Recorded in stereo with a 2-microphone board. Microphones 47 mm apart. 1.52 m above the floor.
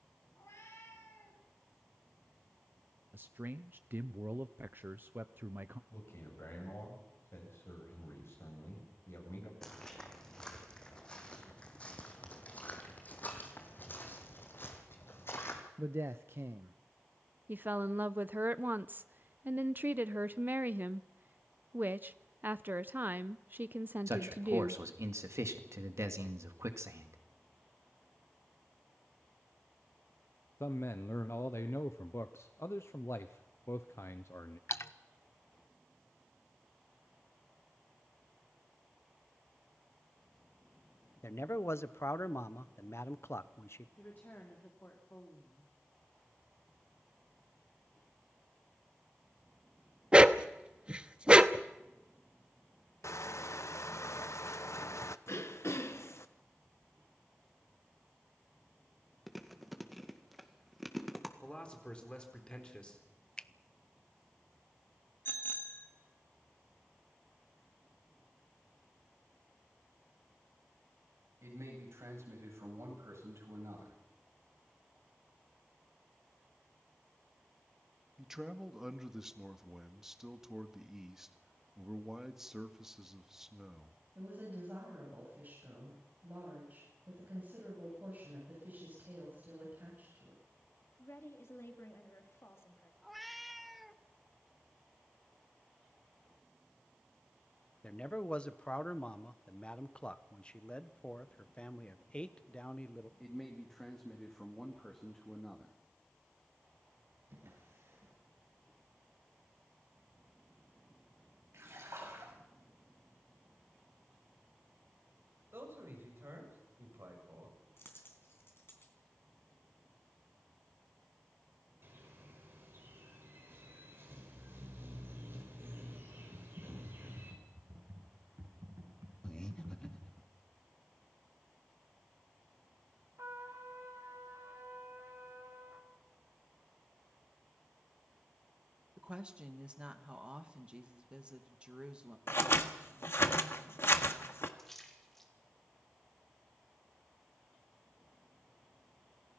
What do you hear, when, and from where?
0.3 s a cat meowing: 80° left, 6.5 m
3.1 s a man speaking: 45° right (ahead or behind), 0.6 m
5.9 s a man speaking: 65° left (ahead or behind), 9 m
9.6 s footsteps: 15° left (ahead or behind), 4 m; by 15.6 s 60° left (ahead or behind), 3.5 m
15.8 s a man speaking: 55° right (ahead or behind), 0.7 m
17.5 s a woman speaking: 45° right (ahead or behind), 0.5 m
24.1 s a man speaking: 80° right, 2 m
30.6 s a man speaking: 65° left (ahead or behind), 0.9 m
34.7 s a splash: 65° left (ahead or behind), 0.9 m
41.2 s a man speaking: 65° left (ahead or behind), 1.0 m
44.0 s a woman speaking: 45° left (ahead or behind), 3 m
50.1 s a dog barking: 20° right (ahead or behind), 0.9 m
53.0 s crushing: 85° left, 0.8 m
55.3 s throat clearing: 70° left (ahead or behind), 1.2 m
59.3 s chewing: centre (ahead or behind), 1.9 m
61.4 s a man speaking: 25° left (ahead or behind), 4 m
63.4 s a finger snap: 20° left (ahead or behind), 0.7 m
65.2 s a bicycle bell: 50° left (ahead or behind), 2.5 m
71.4 s a man speaking: 85° right, 10 m
78.2 s a man speaking: 10° right (ahead or behind), 1.7 m
84.2 s a woman speaking: 40° right (ahead or behind), 9.5 m
91.0 s a woman speaking: 65° left (ahead or behind), 3.5 m
93.0 s a cat meowing: centre (ahead or behind), 1.1 m
97.8 s a man speaking: 25° left (ahead or behind), 1.3 m
103.2 s a man speaking: 10° left (ahead or behind), 2 m
107.3 s a drawer: 70° right (ahead or behind), 8 m
111.5 s a splash: 65° right (ahead or behind), 6 m
115.5 s a man speaking: 55° right (ahead or behind), 9 m
117.8 s a dropped coin: 55° left (ahead or behind), 3.5 m
121.8 s a bird: 55° right (ahead or behind), 6 m
126.3 s typing on a keyboard: 80° right, 6.5 m
129.2 s breathing: 15° left (ahead or behind), 1.8 m
133.2 s a trumpet: 85° right, 3.5 m
139.0 s a woman speaking: 20° right (ahead or behind), 2 m
142.3 s scissors: 60° left (ahead or behind), 1.5 m
144.6 s a splash: 10° left (ahead or behind), 4 m